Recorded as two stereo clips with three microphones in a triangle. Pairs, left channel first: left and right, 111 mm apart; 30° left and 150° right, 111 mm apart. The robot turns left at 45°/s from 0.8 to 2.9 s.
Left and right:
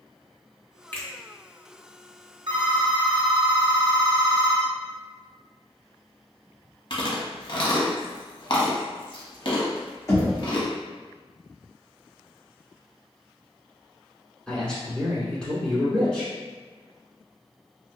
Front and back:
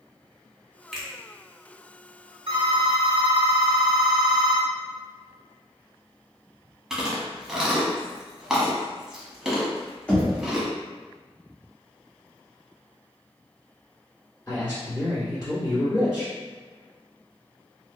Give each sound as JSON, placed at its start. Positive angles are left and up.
{"t": 0.9, "sound": "a finger snap", "azimuth_deg": 125, "distance_m": 0.9}
{"t": 2.5, "sound": "a phone ringing", "azimuth_deg": -130, "distance_m": 0.9}
{"t": 6.9, "sound": "chewing", "azimuth_deg": 130, "distance_m": 0.8}
{"t": 10.1, "sound": "knocking", "azimuth_deg": 90, "distance_m": 0.7}
{"t": 14.5, "sound": "a man speaking", "azimuth_deg": 25, "distance_m": 1.4}